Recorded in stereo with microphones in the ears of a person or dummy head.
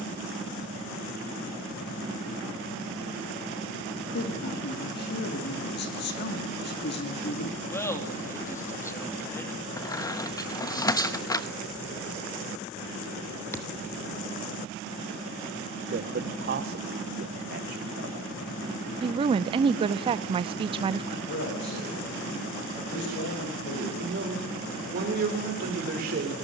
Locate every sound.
4.1 s a woman speaking: 50° left (ahead or behind), 2.5 m
7.7 s laughter: 20° left (ahead or behind), 3 m
9.8 s a squeak: 15° left (ahead or behind), 1.1 m
13.5 s a thud: 10° left (ahead or behind), 1.7 m
15.9 s a man speaking: 50° right (ahead or behind), 1.4 m
19.0 s a woman speaking: 35° right (ahead or behind), 0.7 m
21.3 s a man speaking: 60° left (ahead or behind), 6 m
24.0 s a man speaking: 50° right (ahead or behind), 6 m